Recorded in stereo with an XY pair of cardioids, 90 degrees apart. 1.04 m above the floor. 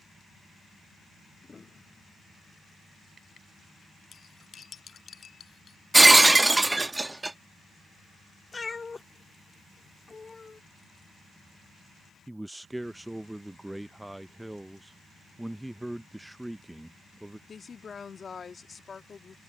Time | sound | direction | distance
1.4 | a piano | 30° left | ?
4.1 | cutlery clinking | 45° left | ?
5.9 | breaking glass | 20° right | ?
8.5 | a cat meowing | 30° left | ?
12.3 | a man speaking | 10° right | ?
17.5 | a woman speaking | 40° left | ?